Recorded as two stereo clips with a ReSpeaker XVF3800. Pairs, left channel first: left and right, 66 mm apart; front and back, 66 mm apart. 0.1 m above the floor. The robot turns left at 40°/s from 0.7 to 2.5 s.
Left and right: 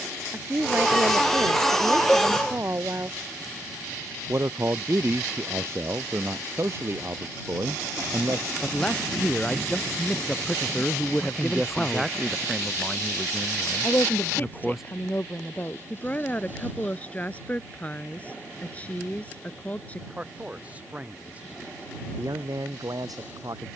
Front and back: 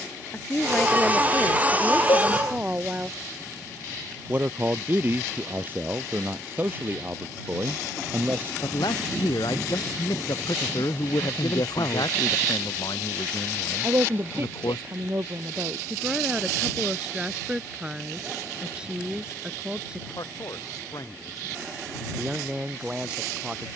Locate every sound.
0.3 s a woman speaking: 45° right; by 3.1 s 120° right
2.1 s a cowbell: 20° left; by 2.3 s 10° left
4.3 s a man speaking: 125° right
8.6 s a man speaking: 15° left
11.2 s a man speaking: 5° right
13.8 s a woman speaking: 140° left
15.9 s a woman speaking: 120° left
20.1 s a man speaking: 20° right
22.2 s a man speaking: 105° right